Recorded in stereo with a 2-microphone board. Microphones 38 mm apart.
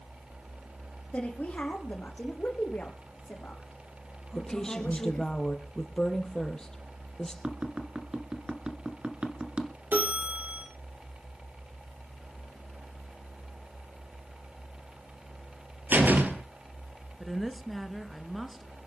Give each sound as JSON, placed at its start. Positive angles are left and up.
{"t": 1.1, "sound": "a woman speaking", "side_deg": 35, "distance_m": 5.0}
{"t": 4.3, "sound": "a woman speaking", "side_deg": 15, "distance_m": 3.0}
{"t": 7.4, "sound": "tapping", "side_deg": -25, "distance_m": 1.6}
{"t": 9.9, "sound": "a bell", "side_deg": -55, "distance_m": 5.0}
{"t": 15.9, "sound": "a door slam", "side_deg": -50, "distance_m": 2.0}
{"t": 17.2, "sound": "a woman speaking", "side_deg": -5, "distance_m": 1.2}